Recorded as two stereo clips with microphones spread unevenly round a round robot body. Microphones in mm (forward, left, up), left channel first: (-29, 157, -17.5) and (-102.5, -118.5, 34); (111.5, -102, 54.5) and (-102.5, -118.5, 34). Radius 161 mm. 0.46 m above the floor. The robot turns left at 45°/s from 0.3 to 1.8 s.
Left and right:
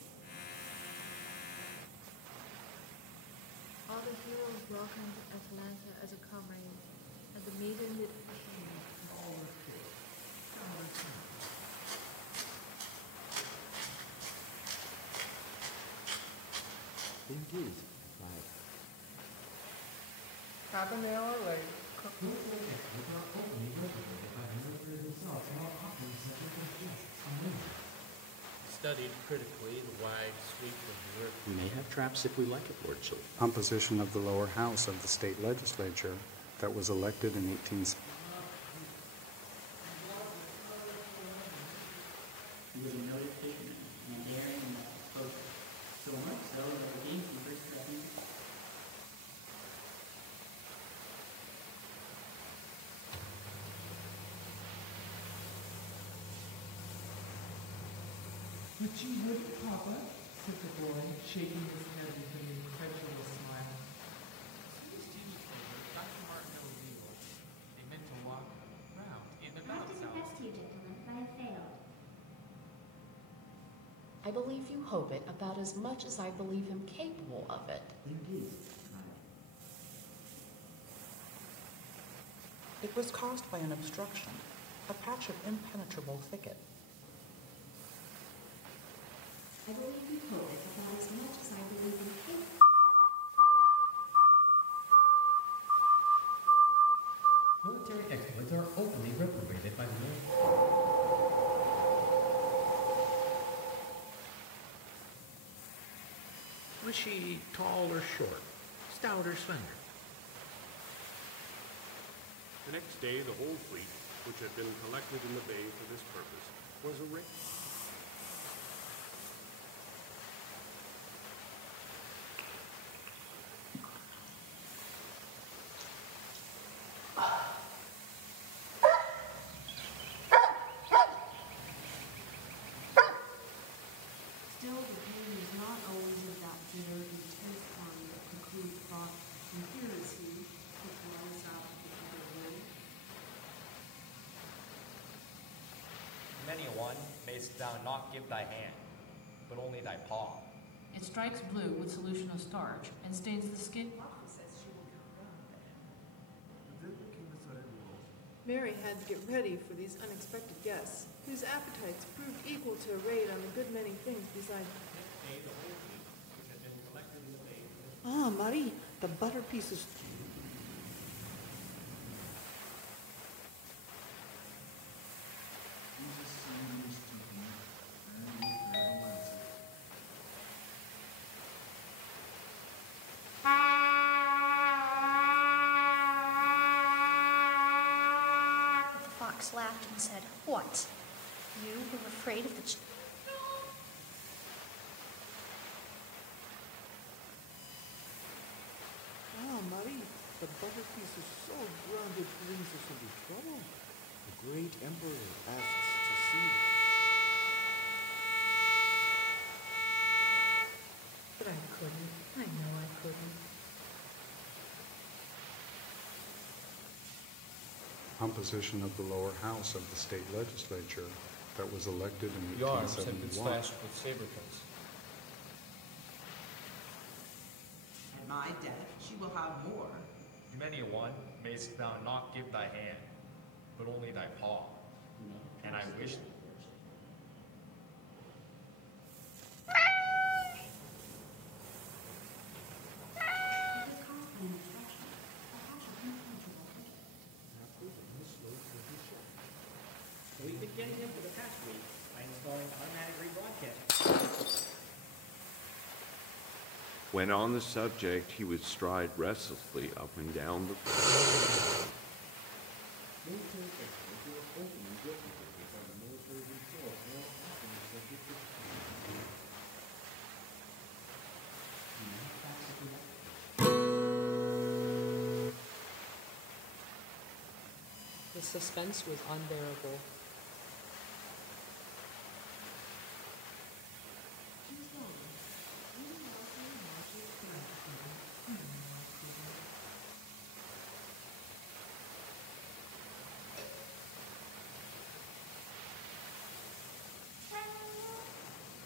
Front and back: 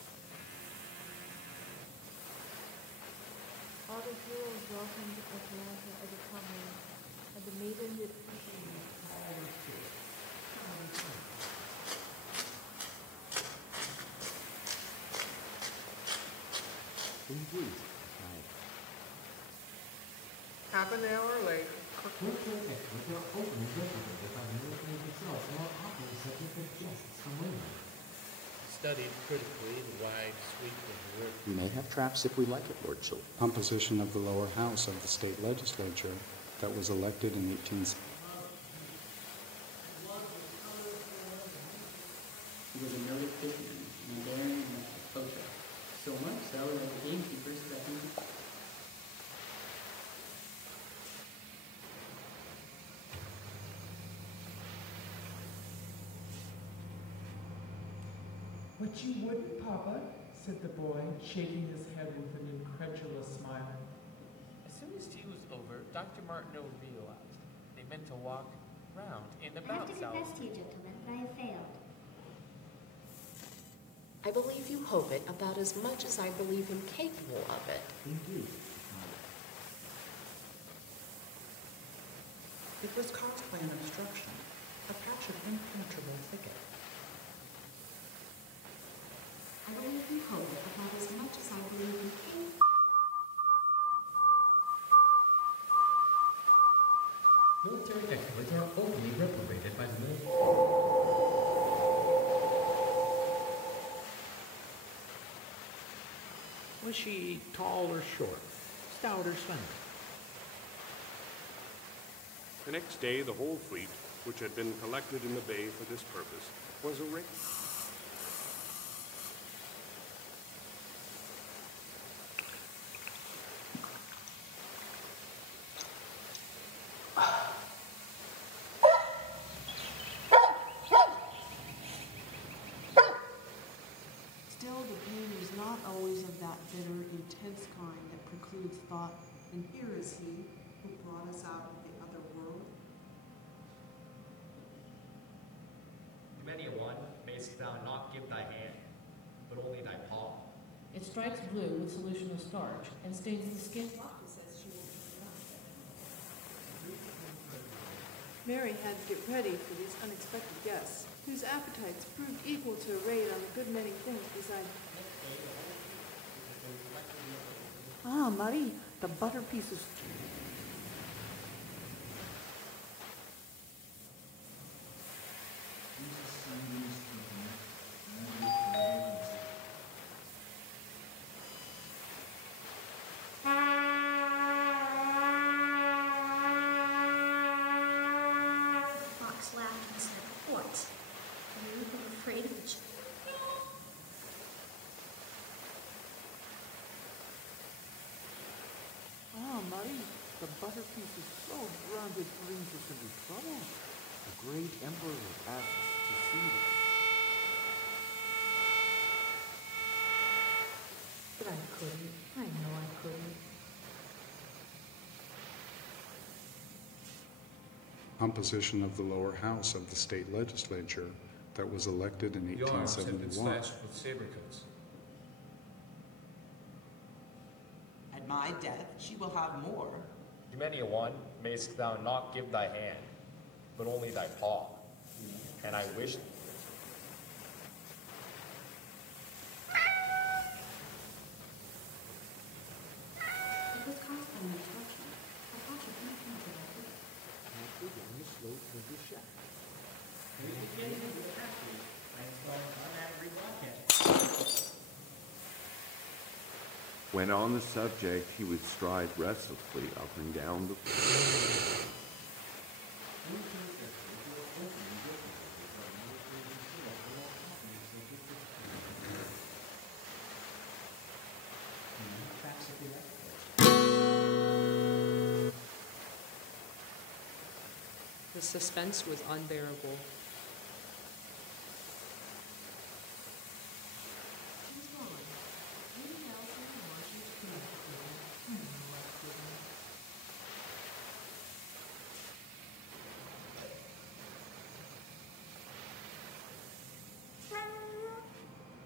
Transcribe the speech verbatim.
All the heroes welcomed Atalanta as a comrade, and the maiden with all the fear. Indeed, right. Half an hour later. Studied critically the wide sweep of the river. We may have traps if we like it, Lord Chilton. Composition of the lower house of the state legislature that was elected in eighteen sixty. He was a noted fisherman, Mandarin and a poacher, so much so that the gamekeepers threatened to But you would, Papa, said the boy, shaking his head with an incredulous smile. As soon as tea was over, Doctor Martineau realized they meant to walk round in the bounce house. I have to confess to you, gentlemen, that I have failed. I believe you hope it about as much as I believe him capable of it. Indeed. It was caused by an obstruction, a patch of impenetrable thicket. I believe you hope it about as much as I believe him capable. Military exploits are openly reprobated by the military. Was she tall or short, stout or slender? The next day, the whole fleet, which had been collected in the bay for this purpose, was arrayed. Bitter, intense kind that precludes thought and heresy that brought us out of the other world. Many a one mayst thou not give thy hand, but only thy paw. It strikes blue with solution of starch and stains the skin. Mary had to get ready for these unexpected guests, whose appetites proved equal to a raid on a good many things besides. Ah, Marie, the butter pieces. The fox laughed and said, "What? You who were afraid of the ch- Marie, the butter piece is so grand it brings us into trouble. The great emperor asks to see it. But I couldn't. I know I couldn't. Composition of the lower house of the state legislature that was elected in eighteen seventy-one. The arms had been slashed with saber cuts. At my death, she will have more. To many a one mayst thou not give thy hand, but only thy paw. And I wish. We could get into the past week by installing automatic rebroadcasting. When on the subject, he would stride restlessly up and down the floor. The suspense was unbearable.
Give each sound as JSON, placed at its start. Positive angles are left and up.
{"t": 3.9, "sound": "a woman speaking", "azimuth_deg": 95, "distance_m": 1.4}
{"t": 8.2, "sound": "a man speaking", "azimuth_deg": 30, "distance_m": 5.0}
{"t": 10.9, "sound": "footsteps", "azimuth_deg": -90, "distance_m": 9.0}
{"t": 17.3, "sound": "a man speaking", "azimuth_deg": 70, "distance_m": 1.4}
{"t": 20.7, "sound": "a woman speaking", "azimuth_deg": 0, "distance_m": 1.9}
{"t": 22.2, "sound": "a man speaking", "azimuth_deg": -70, "distance_m": 5.0}
{"t": 28.6, "sound": "a man speaking", "azimuth_deg": -145, "distance_m": 2.0}
{"t": 31.4, "sound": "a man speaking", "azimuth_deg": -130, "distance_m": 1.5}
{"t": 33.4, "sound": "a man speaking", "azimuth_deg": 165, "distance_m": 0.8}
{"t": 38.0, "sound": "a man speaking", "azimuth_deg": 15, "distance_m": 7.5}
{"t": 42.7, "sound": "a man speaking", "azimuth_deg": -65, "distance_m": 7.5}
{"t": 48.2, "sound": "a pop", "azimuth_deg": -55, "distance_m": 3.0}
{"t": 53.1, "sound": "a microwave", "azimuth_deg": 140, "distance_m": 1.4}
{"t": 58.8, "sound": "a woman speaking", "azimuth_deg": 25, "distance_m": 3.0}
{"t": 64.7, "sound": "a man speaking", "azimuth_deg": -75, "distance_m": 3.5}
{"t": 69.6, "sound": "a woman speaking", "azimuth_deg": -45, "distance_m": 5.5}
{"t": 74.2, "sound": "a woman speaking", "azimuth_deg": -30, "distance_m": 1.9}
{"t": 78.0, "sound": "a man speaking", "azimuth_deg": -55, "distance_m": 6.0}
{"t": 82.8, "sound": "a woman speaking", "azimuth_deg": 180, "distance_m": 2.5}
{"t": 89.7, "sound": "a woman speaking", "azimuth_deg": 10, "distance_m": 6.0}
{"t": 92.6, "sound": "a siren", "azimuth_deg": 110, "distance_m": 2.5}
{"t": 97.6, "sound": "a man speaking", "azimuth_deg": 20, "distance_m": 2.5}
{"t": 100.3, "sound": "a whoosh", "azimuth_deg": -65, "distance_m": 6.5}
{"t": 106.8, "sound": "a man speaking", "azimuth_deg": 65, "distance_m": 1.1}
{"t": 112.7, "sound": "a man speaking", "azimuth_deg": -95, "distance_m": 1.3}
{"t": 117.3, "sound": "a splash", "azimuth_deg": 0, "distance_m": 4.5}
{"t": 122.4, "sound": "a gasp", "azimuth_deg": -30, "distance_m": 3.5}
{"t": 128.8, "sound": "a dog barking", "azimuth_deg": -115, "distance_m": 0.9}
{"t": 134.5, "sound": "a woman speaking", "azimuth_deg": -70, "distance_m": 3.5}
{"t": 139.7, "sound": "a woman speaking", "azimuth_deg": 15, "distance_m": 5.0}
{"t": 146.4, "sound": "a man speaking", "azimuth_deg": 155, "distance_m": 3.5}
{"t": 150.9, "sound": "a woman speaking", "azimuth_deg": 65, "distance_m": 3.0}
{"t": 153.9, "sound": "a woman speaking", "azimuth_deg": -115, "distance_m": 8.5}
{"t": 156.7, "sound": "a man speaking", "azimuth_deg": 175, "distance_m": 5.5}
{"t": 158.4, "sound": "a woman speaking", "azimuth_deg": 40, "distance_m": 1.7}
{"t": 164.9, "sound": "a man speaking", "azimuth_deg": -110, "distance_m": 3.5}
{"t": 168.0, "sound": "a woman speaking", "azimuth_deg": 85, "distance_m": 1.1}
{"t": 170.0, "sound": "an explosion", "azimuth_deg": -55, "distance_m": 7.0}
{"t": 176.0, "sound": "a man speaking", "azimuth_deg": 40, "distance_m": 5.5}
{"t": 178.4, "sound": "a doorbell", "azimuth_deg": 50, "distance_m": 5.0}
{"t": 183.4, "sound": "a trumpet", "azimuth_deg": 70, "distance_m": 2.5}
{"t": 188.9, "sound": "a woman speaking", "azimuth_deg": 160, "distance_m": 2.5}
{"t": 192.8, "sound": "crying", "azimuth_deg": -125, "distance_m": 5.0}
{"t": 199.3, "sound": "a woman speaking", "azimuth_deg": 85, "distance_m": 1.2}
{"t": 205.6, "sound": "a violin", "azimuth_deg": 160, "distance_m": 1.3}
{"t": 211.4, "sound": "a woman speaking", "azimuth_deg": 110, "distance_m": 2.0}
{"t": 218.2, "sound": "a man speaking", "azimuth_deg": -10, "distance_m": 1.1}
{"t": 222.6, "sound": "a man speaking", "azimuth_deg": -175, "distance_m": 2.5}
{"t": 228.1, "sound": "a woman speaking", "azimuth_deg": -50, "distance_m": 3.5}
{"t": 230.5, "sound": "a man speaking", "azimuth_deg": -65, "distance_m": 2.5}
{"t": 235.2, "sound": "a man speaking", "azimuth_deg": -20, "distance_m": 8.0}
{"t": 239.7, "sound": "a cat meowing", "azimuth_deg": 155, "distance_m": 0.7}
{"t": 243.7, "sound": "a woman speaking", "azimuth_deg": -65, "distance_m": 7.5}
{"t": 247.5, "sound": "a man speaking", "azimuth_deg": -80, "distance_m": 1.7}
{"t": 250.4, "sound": "a man speaking", "azimuth_deg": -155, "distance_m": 7.0}
{"t": 253.9, "sound": "breaking glass", "azimuth_deg": 10, "distance_m": 1.2}
{"t": 257.1, "sound": "a man speaking", "azimuth_deg": 145, "distance_m": 0.7}
{"t": 260.9, "sound": "snoring", "azimuth_deg": 170, "distance_m": 1.2}
{"t": 263.2, "sound": "a man speaking", "azimuth_deg": -170, "distance_m": 6.0}
{"t": 268.6, "sound": "a rattle", "azimuth_deg": 10, "distance_m": 7.0}
{"t": 272.0, "sound": "a man speaking", "azimuth_deg": -35, "distance_m": 3.5}
{"t": 273.6, "sound": "a guitar", "azimuth_deg": -15, "distance_m": 0.7}
{"t": 278.3, "sound": "a woman speaking", "azimuth_deg": 20, "distance_m": 1.1}
{"t": 284.6, "sound": "a woman speaking", "azimuth_deg": 5, "distance_m": 3.5}
{"t": 287.4, "sound": "a woman speaking", "azimuth_deg": 20, "distance_m": 5.0}
{"t": 293.6, "sound": "a cowbell", "azimuth_deg": 180, "distance_m": 5.0}
{"t": 297.5, "sound": "a cat meowing", "azimuth_deg": -70, "distance_m": 2.0}